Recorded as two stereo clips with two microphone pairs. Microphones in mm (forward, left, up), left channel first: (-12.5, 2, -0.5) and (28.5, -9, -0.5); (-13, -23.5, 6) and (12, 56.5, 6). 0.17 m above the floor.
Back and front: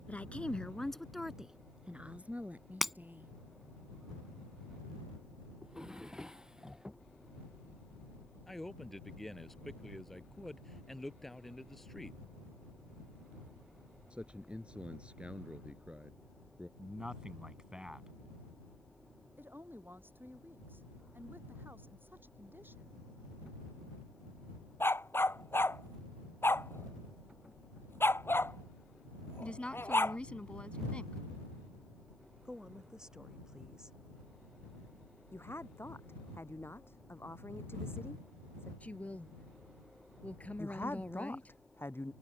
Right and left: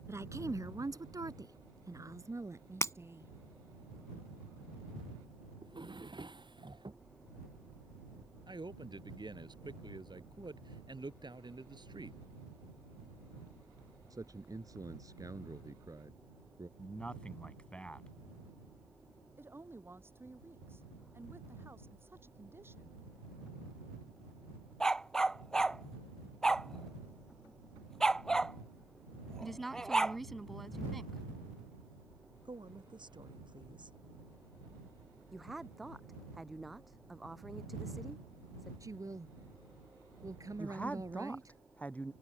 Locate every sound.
0.1 s a woman speaking: 120° left; by 3.3 s 15° left
2.8 s breaking glass: 100° right
5.6 s a drawer: 55° left
8.5 s a man speaking: 80° left
14.1 s a man speaking: 40° left
16.8 s a man speaking: 50° right
19.4 s a woman speaking: 15° left
24.8 s a dog barking: 170° left
29.4 s a woman speaking: 165° left
32.5 s a woman speaking: 55° left
35.3 s a woman speaking: 160° left
38.8 s a woman speaking: 115° left
40.6 s a woman speaking: straight behind